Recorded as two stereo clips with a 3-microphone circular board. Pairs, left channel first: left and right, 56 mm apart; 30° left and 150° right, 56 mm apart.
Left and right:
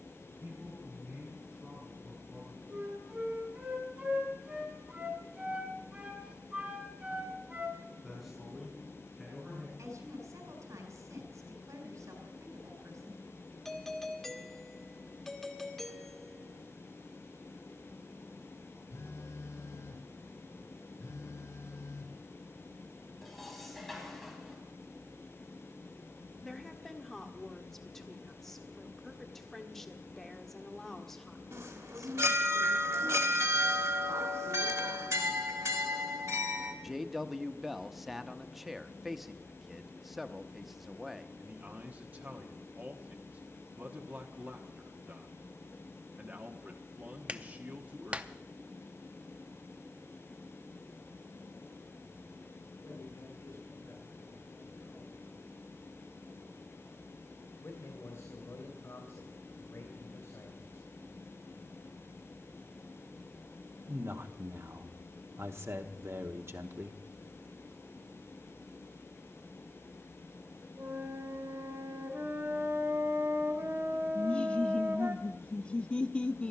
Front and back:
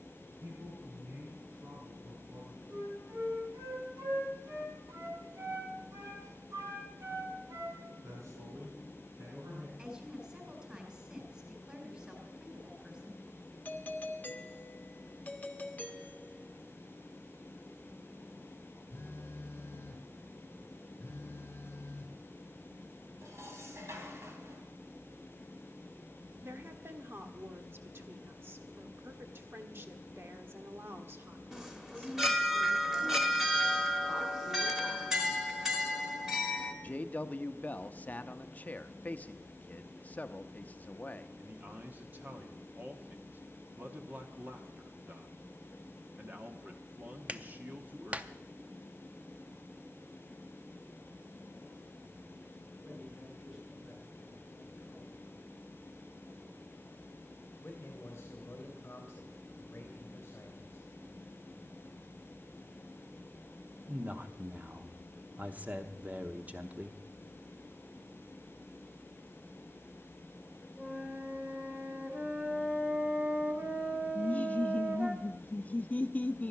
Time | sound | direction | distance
0.4 | a man speaking | 175° right | 5 m
2.7 | a flute | 155° right | 5.5 m
8.0 | a man speaking | straight behind | 5.5 m
9.8 | a woman speaking | 80° right | 4.5 m
13.7 | a doorbell | 15° left | 1.3 m
18.9 | a phone buzzing | 75° left | 2.0 m
23.2 | dishes clattering | 175° left | 3.5 m
26.4 | a woman speaking | 175° left | 1.4 m
31.5 | a chime | 70° right | 1.5 m
36.8 | a man speaking | 5° right | 0.7 m
41.4 | a man speaking | 125° right | 1.2 m
47.3 | a clap | 125° right | 0.7 m
52.8 | a man speaking | 115° left | 8 m
57.6 | a man speaking | 80° left | 3 m
63.9 | a man speaking | 100° right | 1.1 m
70.8 | a flute | 95° right | 1.8 m
74.2 | laughter | 45° left | 0.6 m